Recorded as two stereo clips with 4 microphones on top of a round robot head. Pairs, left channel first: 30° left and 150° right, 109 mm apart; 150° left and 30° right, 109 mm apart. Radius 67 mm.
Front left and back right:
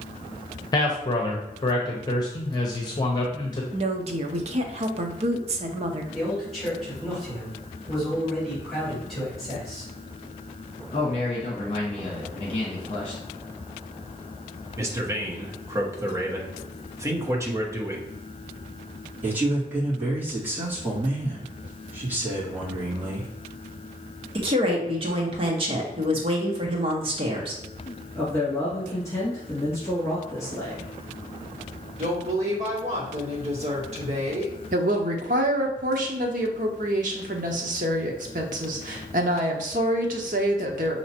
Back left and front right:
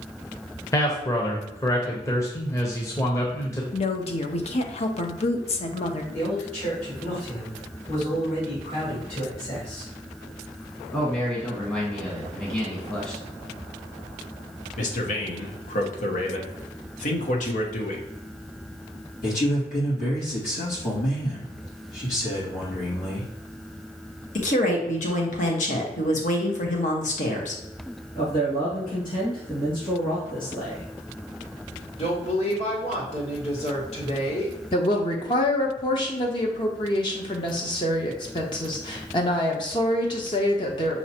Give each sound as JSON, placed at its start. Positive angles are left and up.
{"t": 0.7, "sound": "a man speaking", "azimuth_deg": 85, "distance_m": 0.9}
{"t": 3.7, "sound": "a woman speaking", "azimuth_deg": 180, "distance_m": 0.8}
{"t": 6.1, "sound": "a man speaking", "azimuth_deg": 120, "distance_m": 2.5}
{"t": 10.9, "sound": "a man speaking", "azimuth_deg": 80, "distance_m": 1.2}
{"t": 14.8, "sound": "a man speaking", "azimuth_deg": 145, "distance_m": 1.1}
{"t": 19.2, "sound": "a man speaking", "azimuth_deg": 135, "distance_m": 2.5}
{"t": 24.4, "sound": "a woman speaking", "azimuth_deg": 170, "distance_m": 1.2}
{"t": 28.1, "sound": "a man speaking", "azimuth_deg": 100, "distance_m": 2.5}
{"t": 32.0, "sound": "a woman speaking", "azimuth_deg": 180, "distance_m": 1.7}
{"t": 34.7, "sound": "a woman speaking", "azimuth_deg": -160, "distance_m": 0.8}